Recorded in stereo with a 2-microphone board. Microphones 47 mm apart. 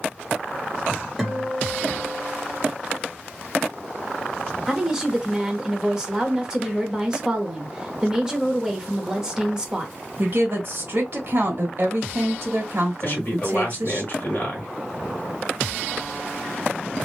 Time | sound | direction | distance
1.2 | a guitar | 10° right (ahead or behind) | 1.3 m
4.7 | a woman speaking | 15° right (ahead or behind) | 0.8 m
10.2 | a woman speaking | 55° right (ahead or behind) | 1.3 m
13.0 | a man speaking | 45° left (ahead or behind) | 1.5 m